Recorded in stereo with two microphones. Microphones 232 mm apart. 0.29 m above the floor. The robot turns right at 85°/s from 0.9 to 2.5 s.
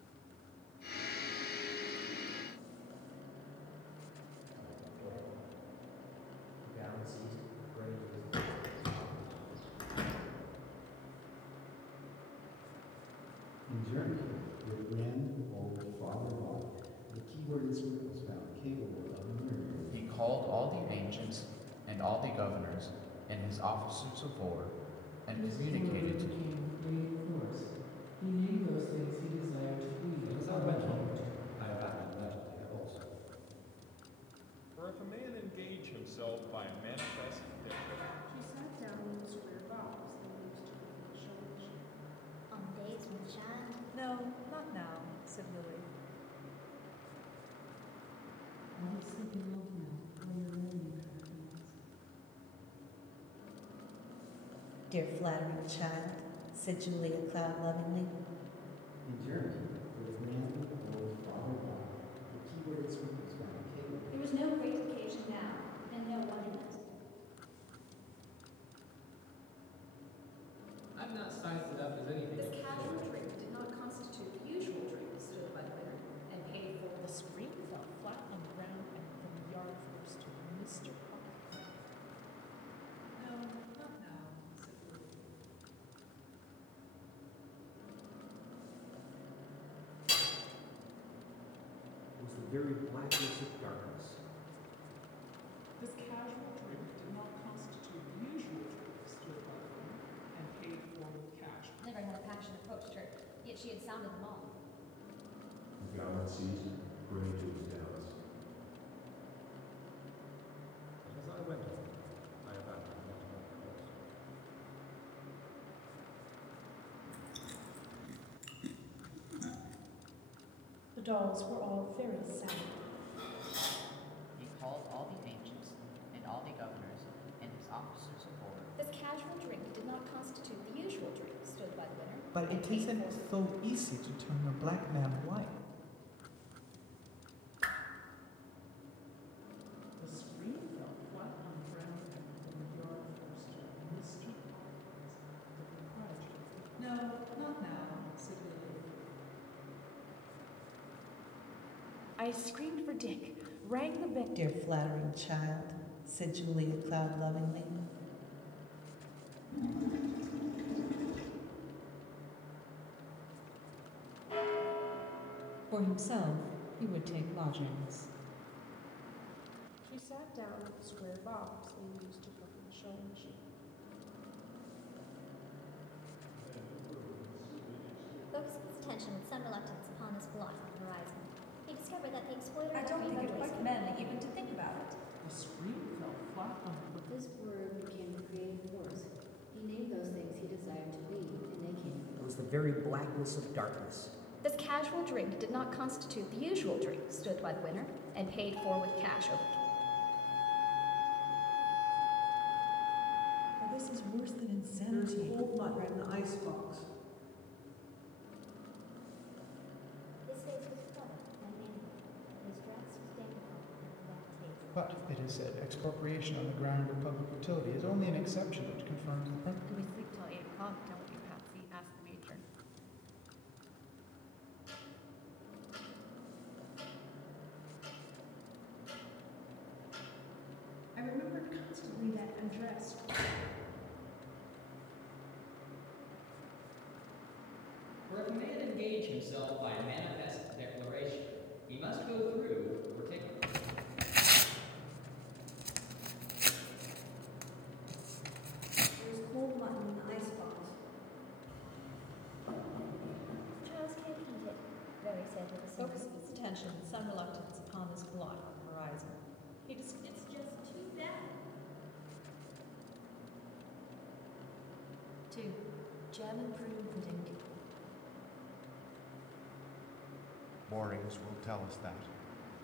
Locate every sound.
4.5 s a man speaking: 75° right (ahead or behind), 4.5 m
6.6 s a man speaking: 40° left (ahead or behind), 5 m
8.3 s a bird: 20° left (ahead or behind), 2.0 m
13.7 s a man speaking: 30° left (ahead or behind), 4 m
19.9 s a man speaking: 15° right (ahead or behind), 1.4 m
25.4 s a woman speaking: 25° left (ahead or behind), 3.5 m
30.2 s a man speaking: 40° left (ahead or behind), 3.5 m
34.8 s a man speaking: 15° left (ahead or behind), 1.1 m
37.0 s scissors: 65° right (ahead or behind), 5.5 m
38.3 s a woman speaking: 55° right (ahead or behind), 3 m
42.5 s a woman speaking: 20° right (ahead or behind), 1.5 m
43.9 s a woman speaking: 10° left (ahead or behind), 0.9 m
48.8 s a woman speaking: 55° left (ahead or behind), 4 m
54.9 s a woman speaking: 30° left (ahead or behind), 1.4 m
59.0 s a man speaking: 40° right (ahead or behind), 4 m
64.1 s a woman speaking: 35° left (ahead or behind), 6 m
71.0 s a man speaking: 55° left (ahead or behind), 3 m
72.4 s a woman speaking: 70° right (ahead or behind), 3.5 m
77.0 s a woman speaking: 30° left (ahead or behind), 1.1 m
81.5 s a guitar: 45° left (ahead or behind), 3.5 m
83.2 s a woman speaking: 55° left (ahead or behind), 4.5 m
90.1 s hammering: 80° left, 4 m
92.2 s a man speaking: 20° left (ahead or behind), 3 m
95.8 s a woman speaking: 35° left (ahead or behind), 1.7 m
101.8 s a woman speaking: centre (ahead or behind), 1.8 m
105.8 s a man speaking: 35° right (ahead or behind), 2.5 m
111.0 s a man speaking: 5° right (ahead or behind), 3 m
117.1 s chewing: 55° right (ahead or behind), 1.2 m
121.0 s a woman speaking: 35° right (ahead or behind), 1.6 m
122.5 s a dropped coin: 65° left (ahead or behind), 3.5 m
124.4 s a man speaking: 5° right (ahead or behind), 1.5 m
128.8 s a woman speaking: 30° right (ahead or behind), 1.1 m
132.3 s a man speaking: 20° right (ahead or behind), 0.9 m
137.6 s a whoosh: 65° right (ahead or behind), 1.1 m
140.0 s a woman speaking: 50° left (ahead or behind), 5.5 m
146.8 s a woman speaking: 50° left (ahead or behind), 2.5 m
152.2 s a woman speaking: 5° right (ahead or behind), 0.9 m
154.3 s a woman speaking: 30° right (ahead or behind), 1.1 m
159.5 s a splash: 50° left (ahead or behind), 1.4 m
164.3 s a bell: 25° left (ahead or behind), 2.5 m
165.7 s a woman speaking: 25° right (ahead or behind), 1.1 m
169.8 s a woman speaking: 20° left (ahead or behind), 1.3 m
176.3 s a man speaking: 30° left (ahead or behind), 2.5 m
178.3 s a woman speaking: 20° left (ahead or behind), 1.0 m
182.7 s a woman speaking: 35° left (ahead or behind), 2 m
185.2 s a woman speaking: 20° right (ahead or behind), 2.5 m
187.1 s a woman speaking: 35° left (ahead or behind), 4 m
192.2 s a man speaking: 10° right (ahead or behind), 1.1 m
194.4 s a woman speaking: 5° right (ahead or behind), 0.9 m
198.6 s a violin: 15° right (ahead or behind), 4 m
203.6 s a woman speaking: 35° right (ahead or behind), 1.2 m
204.9 s a woman speaking: 70° left (ahead or behind), 3.5 m
210.3 s a woman speaking: 20° right (ahead or behind), 1.2 m
214.8 s a man speaking: 30° left (ahead or behind), 1.2 m
219.7 s a woman speaking: 5° right (ahead or behind), 0.9 m
224.7 s ticking: 80° left, 4 m
231.0 s a woman speaking: 50° right (ahead or behind), 1.4 m
233.1 s a door slam: 20° right (ahead or behind), 5.5 m
238.1 s a man speaking: 40° right (ahead or behind), 3.5 m
243.4 s tearing paper: 45° right (ahead or behind), 0.5 m
249.0 s a woman speaking: 45° left (ahead or behind), 3 m
251.5 s knocking: 80° left, 4.5 m
253.6 s a woman speaking: 10° right (ahead or behind), 1.0 m
255.8 s a woman speaking: 25° left (ahead or behind), 1.5 m
260.0 s a woman speaking: 55° left (ahead or behind), 2.5 m
265.3 s a woman speaking: centre (ahead or behind), 1.8 m
270.7 s a man speaking: 5° left (ahead or behind), 1.0 m